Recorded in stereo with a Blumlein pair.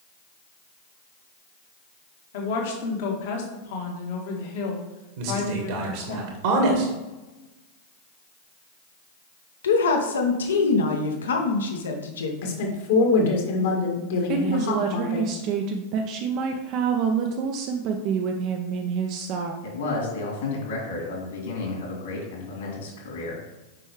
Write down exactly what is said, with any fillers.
I watched them go past the pond and over the hill. Missus Daydire snapped. On it! Do have some tea now you've come, she said to Jacob. I spent four winters in London dealing in his letter he stated that she might have a little sympathy with him in his sorrow. It was the authentic record of the beginning of a great and momentous career.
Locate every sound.
2.3 s a woman speaking: 50° left, 1.6 m
5.2 s a man speaking: 55° right, 1.5 m
9.6 s a woman speaking: 65° left, 1.3 m
12.4 s a woman speaking: 55° left, 2 m
14.3 s a woman speaking: 40° right, 0.6 m
19.6 s a man speaking: 60° left, 3.5 m